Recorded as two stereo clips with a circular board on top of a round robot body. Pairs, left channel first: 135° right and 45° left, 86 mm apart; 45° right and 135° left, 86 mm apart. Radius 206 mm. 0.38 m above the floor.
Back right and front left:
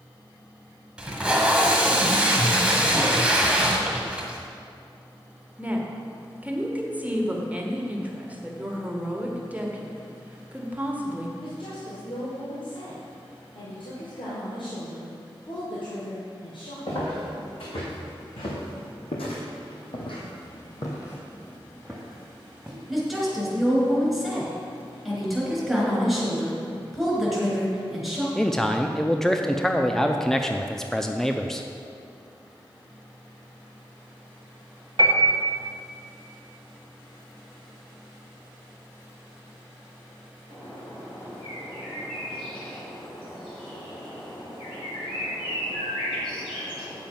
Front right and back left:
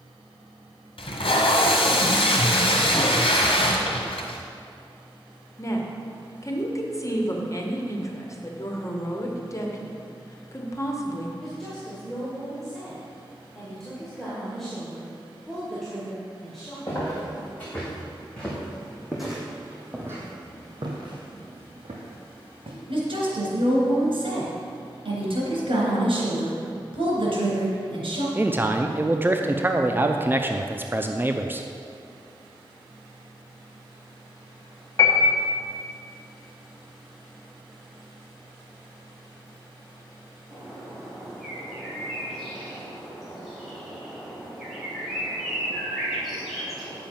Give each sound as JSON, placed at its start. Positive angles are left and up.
{"t": 1.0, "sound": "tape being pulled", "azimuth_deg": -35, "distance_m": 1.4}
{"t": 5.6, "sound": "a woman speaking", "azimuth_deg": -20, "distance_m": 1.7}
{"t": 11.4, "sound": "a woman speaking", "azimuth_deg": -130, "distance_m": 2.0}
{"t": 16.9, "sound": "footsteps", "azimuth_deg": -110, "distance_m": 3.5}
{"t": 22.9, "sound": "a woman speaking", "azimuth_deg": 135, "distance_m": 3.5}
{"t": 28.4, "sound": "a man speaking", "azimuth_deg": 145, "distance_m": 0.8}
{"t": 35.0, "sound": "a piano", "azimuth_deg": 10, "distance_m": 0.8}
{"t": 40.5, "sound": "a bird", "azimuth_deg": -140, "distance_m": 3.5}